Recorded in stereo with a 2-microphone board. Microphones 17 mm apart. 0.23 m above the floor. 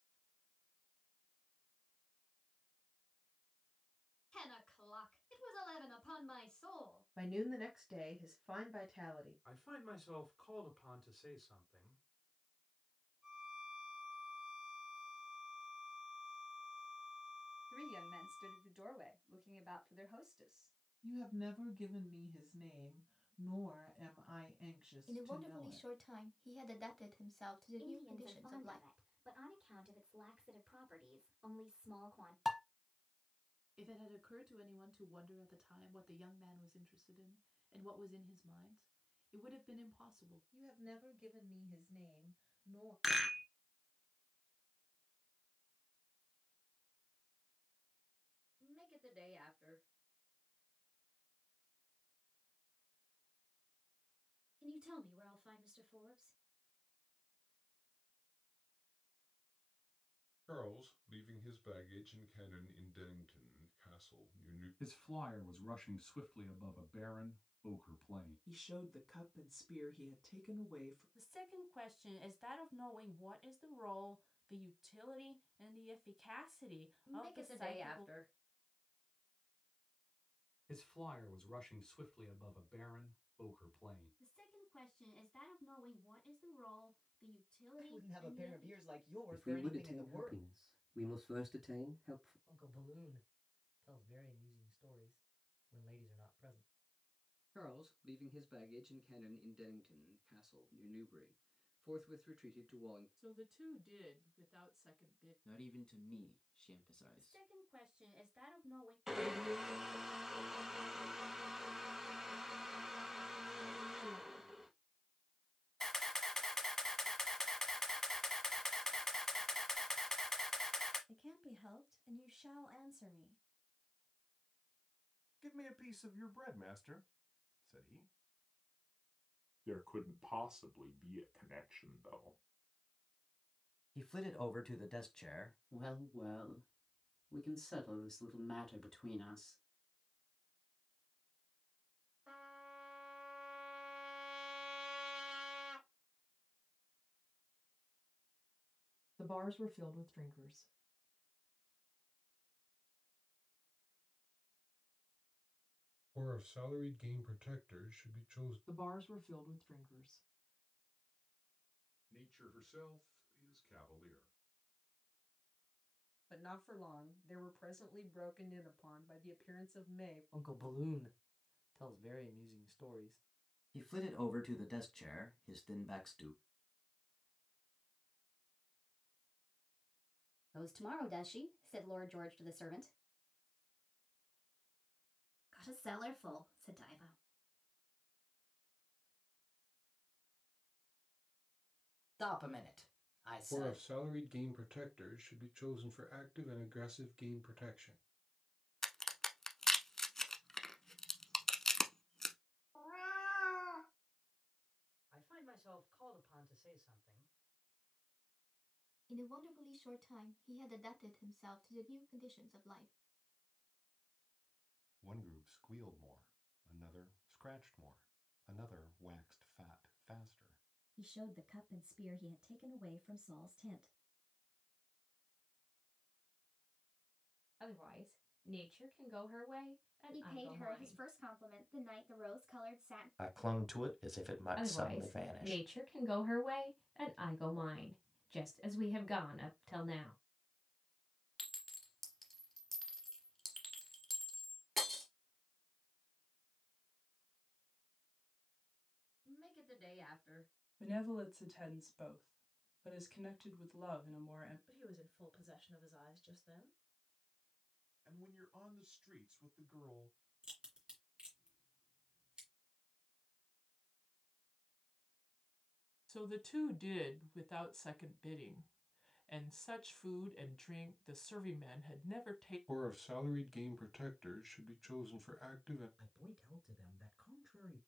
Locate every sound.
4.3 s a woman speaking: 60° left (ahead or behind), 2.5 m
7.2 s a woman speaking: 30° right (ahead or behind), 1.5 m
9.4 s a man speaking: 5° left (ahead or behind), 3 m
13.2 s a violin: 75° right (ahead or behind), 3 m
17.7 s a woman speaking: 40° right (ahead or behind), 1.8 m
21.0 s a woman speaking: 40° right (ahead or behind), 1.5 m
25.1 s a woman speaking: 10° left (ahead or behind), 1.4 m
27.8 s a woman speaking: 65° right (ahead or behind), 3.5 m
32.5 s dishes clattering: 5° right (ahead or behind), 0.8 m
33.8 s a woman speaking: 40° right (ahead or behind), 2 m
40.5 s a woman speaking: 70° right (ahead or behind), 3.5 m
43.0 s a rattle: 15° right (ahead or behind), 1.5 m
48.6 s a woman speaking: 65° right (ahead or behind), 3 m
54.6 s a woman speaking: 65° right (ahead or behind), 3 m
60.5 s a man speaking: 5° left (ahead or behind), 3 m
64.8 s a man speaking: 50° left (ahead or behind), 2.5 m
68.5 s a woman speaking: 5° left (ahead or behind), 2.5 m
71.2 s a woman speaking: 10° right (ahead or behind), 1.2 m
77.1 s a woman speaking: 5° right (ahead or behind), 1.0 m
80.7 s a man speaking: 45° left (ahead or behind), 2.5 m
84.2 s a woman speaking: 50° left (ahead or behind), 2 m
87.8 s a man speaking: 65° right (ahead or behind), 3 m
89.3 s a man speaking: 20° right (ahead or behind), 3 m
92.5 s a man speaking: 70° right (ahead or behind), 3.5 m
97.5 s a man speaking: 35° right (ahead or behind), 2.5 m
103.2 s a woman speaking: 30° right (ahead or behind), 2.5 m
105.5 s a man speaking: 55° left (ahead or behind), 1.7 m
107.2 s a woman speaking: 65° right (ahead or behind), 3 m
109.1 s a blender: 20° right (ahead or behind), 2.5 m
115.8 s a camera shutter: 30° left (ahead or behind), 1.2 m
121.1 s a woman speaking: 20° right (ahead or behind), 1.0 m
125.4 s a man speaking: centre (ahead or behind), 1.1 m
129.7 s a man speaking: 40° right (ahead or behind), 2.0 m
133.9 s a man speaking: 40° left (ahead or behind), 1.2 m
135.7 s a woman speaking: 25° left (ahead or behind), 1.9 m
142.3 s a trumpet: 60° right (ahead or behind), 3.5 m
149.2 s a woman speaking: 10° left (ahead or behind), 1.4 m
156.2 s a man speaking: 65° right (ahead or behind), 3.5 m
158.7 s a woman speaking: 50° left (ahead or behind), 2.5 m
162.1 s a man speaking: 15° left (ahead or behind), 2.5 m
166.3 s a woman speaking: 35° left (ahead or behind), 1.4 m
170.3 s a man speaking: 10° left (ahead or behind), 1.2 m
173.7 s a man speaking: 25° left (ahead or behind), 1.4 m
180.5 s a woman speaking: 20° left (ahead or behind), 1.1 m
185.5 s a woman speaking: 15° left (ahead or behind), 2.5 m
192.2 s a man speaking: centre (ahead or behind), 1.5 m
193.5 s a man speaking: 60° right (ahead or behind), 2.5 m
198.8 s a crack: 25° left (ahead or behind), 0.5 m
202.8 s a cat meowing: 55° left (ahead or behind), 0.7 m
205.1 s a man speaking: 60° right (ahead or behind), 3.5 m
209.1 s a woman speaking: 5° left (ahead or behind), 2 m
215.0 s a man speaking: 25° right (ahead or behind), 1.1 m
221.0 s a woman speaking: 55° right (ahead or behind), 3 m
227.6 s a woman speaking: 30° right (ahead or behind), 1.5 m
230.1 s a woman speaking: 55° right (ahead or behind), 2.5 m
233.2 s a man speaking: 15° right (ahead or behind), 1.0 m
234.6 s a woman speaking: centre (ahead or behind), 1.2 m
241.4 s a clink: 15° left (ahead or behind), 1.5 m
244.8 s breaking glass: 10° left (ahead or behind), 2.5 m
249.2 s a woman speaking: centre (ahead or behind), 3 m
250.8 s a woman speaking: 5° right (ahead or behind), 1.7 m
254.7 s a woman speaking: 25° right (ahead or behind), 3 m
258.1 s a man speaking: 65° right (ahead or behind), 3.5 m
260.4 s a crack: 65° right (ahead or behind), 3 m
266.1 s a woman speaking: 30° left (ahead or behind), 1.2 m
272.7 s a man speaking: centre (ahead or behind), 1.4 m
276.0 s a man speaking: 25° right (ahead or behind), 3 m